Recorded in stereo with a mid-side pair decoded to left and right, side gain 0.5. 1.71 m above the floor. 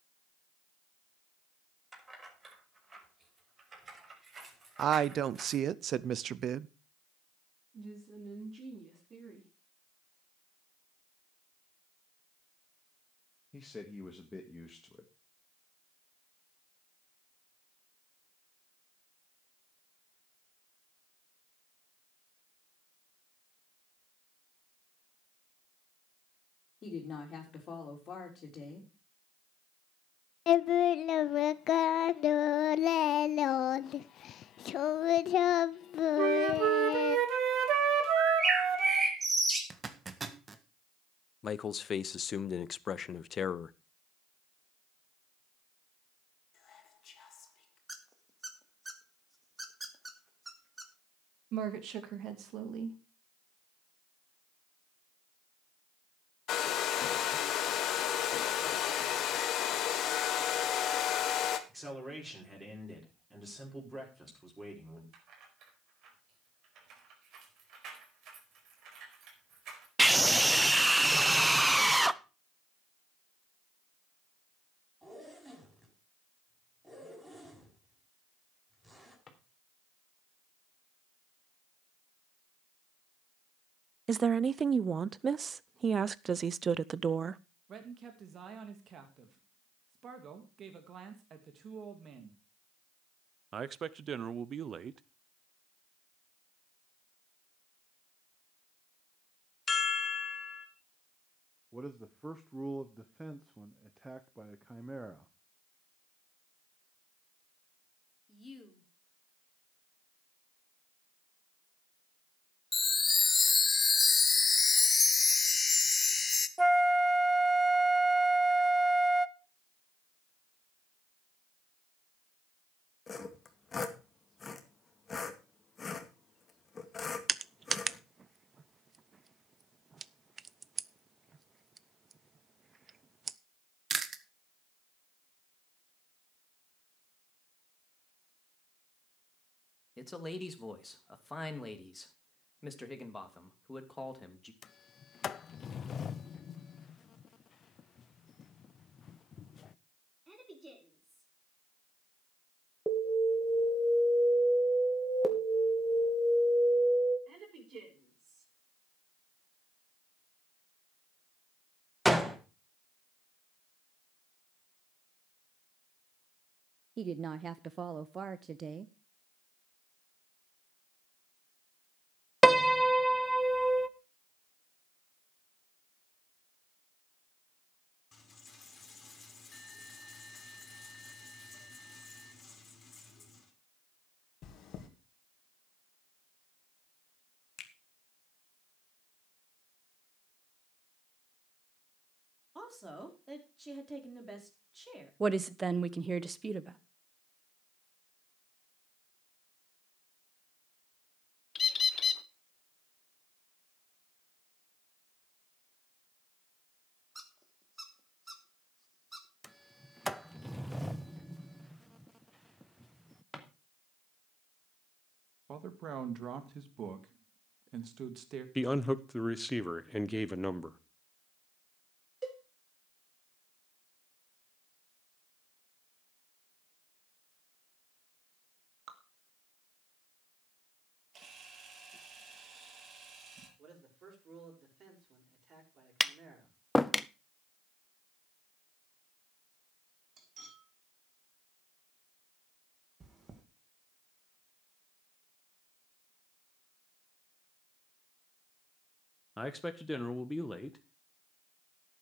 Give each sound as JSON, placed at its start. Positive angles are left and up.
{"t": 1.9, "sound": "keys jangling", "azimuth_deg": -20, "distance_m": 5.5}
{"t": 4.8, "sound": "a woman speaking", "azimuth_deg": -55, "distance_m": 0.7}
{"t": 7.7, "sound": "a woman speaking", "azimuth_deg": -40, "distance_m": 4.5}
{"t": 13.5, "sound": "a man speaking", "azimuth_deg": 20, "distance_m": 1.8}
{"t": 26.8, "sound": "a woman speaking", "azimuth_deg": 50, "distance_m": 4.0}
{"t": 30.5, "sound": "singing", "azimuth_deg": 60, "distance_m": 0.6}
{"t": 36.2, "sound": "a flute", "azimuth_deg": -65, "distance_m": 2.5}
{"t": 38.2, "sound": "a bird", "azimuth_deg": -30, "distance_m": 4.0}
{"t": 39.7, "sound": "a zipper", "azimuth_deg": -30, "distance_m": 1.6}
{"t": 41.4, "sound": "a man speaking", "azimuth_deg": 45, "distance_m": 0.7}
{"t": 46.5, "sound": "whispering", "azimuth_deg": 55, "distance_m": 3.0}
{"t": 47.9, "sound": "a squeak", "azimuth_deg": -15, "distance_m": 2.5}
{"t": 51.5, "sound": "a woman speaking", "azimuth_deg": -70, "distance_m": 2.5}
{"t": 56.5, "sound": "a hair dryer", "azimuth_deg": 65, "distance_m": 1.4}
{"t": 61.7, "sound": "a man speaking", "azimuth_deg": -15, "distance_m": 5.0}
{"t": 65.1, "sound": "keys jangling", "azimuth_deg": -65, "distance_m": 4.5}
{"t": 70.0, "sound": "a scream", "azimuth_deg": -5, "distance_m": 0.8}
{"t": 75.0, "sound": "a zipper", "azimuth_deg": -10, "distance_m": 5.5}
{"t": 79.3, "sound": "a drawer", "azimuth_deg": 35, "distance_m": 3.5}
{"t": 84.1, "sound": "a woman speaking", "azimuth_deg": -40, "distance_m": 0.6}
{"t": 87.7, "sound": "a man speaking", "azimuth_deg": -50, "distance_m": 2.5}
{"t": 93.5, "sound": "a man speaking", "azimuth_deg": -45, "distance_m": 0.9}
{"t": 99.7, "sound": "a chime", "azimuth_deg": 30, "distance_m": 3.0}
{"t": 101.7, "sound": "a man speaking", "azimuth_deg": -10, "distance_m": 1.2}
{"t": 108.3, "sound": "a woman speaking", "azimuth_deg": 25, "distance_m": 4.0}
{"t": 112.7, "sound": "a chime", "azimuth_deg": 30, "distance_m": 1.0}
{"t": 116.6, "sound": "a flute", "azimuth_deg": -10, "distance_m": 0.9}
{"t": 123.1, "sound": "sawing", "azimuth_deg": 35, "distance_m": 2.0}
{"t": 127.3, "sound": "crushing", "azimuth_deg": -30, "distance_m": 0.6}
{"t": 133.9, "sound": "chewing", "azimuth_deg": -35, "distance_m": 1.4}
{"t": 140.0, "sound": "a man speaking", "azimuth_deg": 15, "distance_m": 3.0}
{"t": 144.6, "sound": "a sliding door", "azimuth_deg": 45, "distance_m": 0.7}
{"t": 150.3, "sound": "a woman speaking", "azimuth_deg": -15, "distance_m": 3.5}
{"t": 152.9, "sound": "an alarm", "azimuth_deg": -10, "distance_m": 3.0}
{"t": 157.3, "sound": "a woman speaking", "azimuth_deg": -50, "distance_m": 6.5}
{"t": 162.1, "sound": "a gunshot", "azimuth_deg": 0, "distance_m": 2.0}
{"t": 167.0, "sound": "a woman speaking", "azimuth_deg": -40, "distance_m": 0.8}
{"t": 172.4, "sound": "a piano", "azimuth_deg": -5, "distance_m": 0.9}
{"t": 178.1, "sound": "a dropped coin", "azimuth_deg": 30, "distance_m": 5.0}
{"t": 184.4, "sound": "chewing", "azimuth_deg": 65, "distance_m": 2.5}
{"t": 187.6, "sound": "a finger snap", "azimuth_deg": 60, "distance_m": 1.8}
{"t": 192.6, "sound": "a woman speaking", "azimuth_deg": -15, "distance_m": 4.0}
{"t": 195.2, "sound": "a woman speaking", "azimuth_deg": -25, "distance_m": 1.2}
{"t": 201.6, "sound": "a bird", "azimuth_deg": 40, "distance_m": 1.0}
{"t": 207.2, "sound": "a squeak", "azimuth_deg": -10, "distance_m": 2.5}
{"t": 209.4, "sound": "a sliding door", "azimuth_deg": 0, "distance_m": 0.6}
{"t": 213.3, "sound": "a drawer", "azimuth_deg": -5, "distance_m": 2.5}
{"t": 215.5, "sound": "a man speaking", "azimuth_deg": -55, "distance_m": 2.0}
{"t": 218.6, "sound": "a man speaking", "azimuth_deg": 5, "distance_m": 1.2}
{"t": 222.2, "sound": "a cowbell", "azimuth_deg": -25, "distance_m": 3.5}
{"t": 228.9, "sound": "dripping", "azimuth_deg": -65, "distance_m": 2.5}
{"t": 231.1, "sound": "a camera shutter", "azimuth_deg": -45, "distance_m": 6.5}
{"t": 233.6, "sound": "a man speaking", "azimuth_deg": -45, "distance_m": 7.0}
{"t": 236.0, "sound": "tapping", "azimuth_deg": 10, "distance_m": 0.6}
{"t": 240.2, "sound": "cutlery clinking", "azimuth_deg": -50, "distance_m": 7.0}
{"t": 243.0, "sound": "chewing", "azimuth_deg": -30, "distance_m": 2.5}
{"t": 249.4, "sound": "a man speaking", "azimuth_deg": 10, "distance_m": 1.3}